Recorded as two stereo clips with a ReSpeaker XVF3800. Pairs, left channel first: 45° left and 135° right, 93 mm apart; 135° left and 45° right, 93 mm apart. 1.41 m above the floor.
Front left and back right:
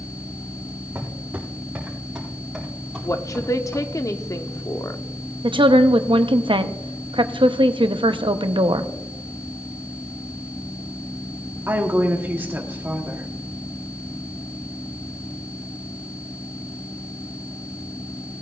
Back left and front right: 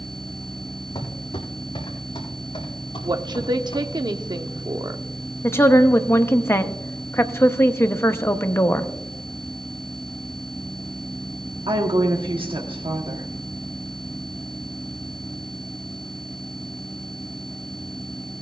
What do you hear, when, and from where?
0.9 s footsteps: 160° left, 3.5 m; by 3.8 s 120° left, 5 m
3.0 s a woman speaking: 10° right, 0.8 m
5.4 s a woman speaking: 160° right, 0.7 m
11.7 s a woman speaking: 65° right, 1.1 m